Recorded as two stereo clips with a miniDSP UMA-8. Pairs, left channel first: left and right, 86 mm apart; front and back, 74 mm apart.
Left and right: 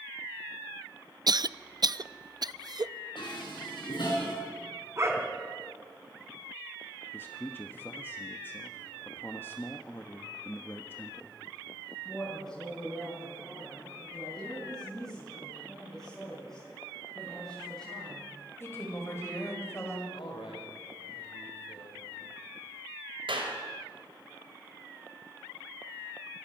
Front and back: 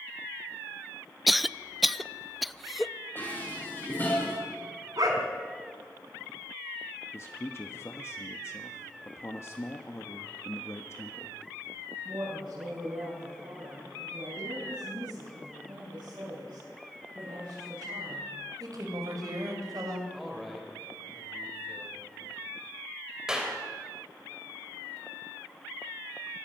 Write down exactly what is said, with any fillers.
This creature fastened itself upon a small artery in the right temple. What was holding out the fire? The idea was musical and the souls. The magical time. He came over here and fell out. All right.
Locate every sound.
1.3 s a cough: 90° right, 0.5 m
3.2 s dishes clattering: 65° left, 7 m
5.0 s a dog barking: 150° right, 2.5 m
7.1 s a man speaking: 35° left, 1.1 m
12.1 s a woman speaking: 175° left, 8 m
18.6 s a woman speaking: 150° left, 4.5 m
20.1 s a man speaking: 90° left, 4 m
23.3 s a clap: 100° right, 3.5 m